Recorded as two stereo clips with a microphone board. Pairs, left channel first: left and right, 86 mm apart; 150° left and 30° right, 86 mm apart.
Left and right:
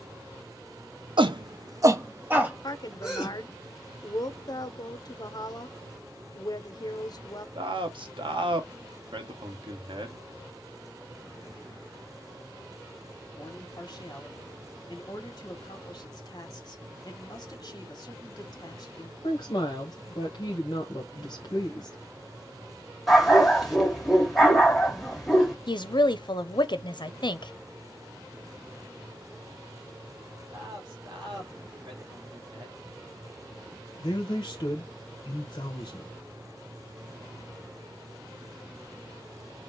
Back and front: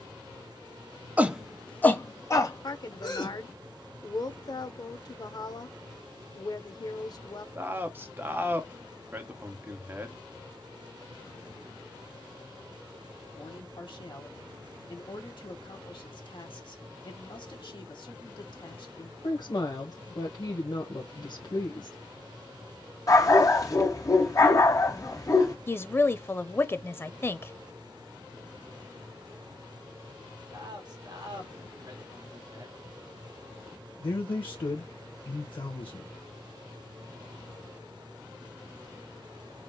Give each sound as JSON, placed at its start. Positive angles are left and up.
{"t": 1.2, "sound": "a shout", "azimuth_deg": -100, "distance_m": 0.6}
{"t": 2.6, "sound": "a woman speaking", "azimuth_deg": 120, "distance_m": 0.7}
{"t": 7.5, "sound": "a man speaking", "azimuth_deg": -95, "distance_m": 1.2}
{"t": 13.4, "sound": "a man speaking", "azimuth_deg": 130, "distance_m": 1.5}
{"t": 19.2, "sound": "a woman speaking", "azimuth_deg": 120, "distance_m": 0.9}
{"t": 23.1, "sound": "a dog barking", "azimuth_deg": 180, "distance_m": 1.4}
{"t": 25.7, "sound": "a woman speaking", "azimuth_deg": 90, "distance_m": 0.6}
{"t": 30.5, "sound": "a man speaking", "azimuth_deg": -70, "distance_m": 2.5}
{"t": 34.0, "sound": "a man speaking", "azimuth_deg": 130, "distance_m": 1.0}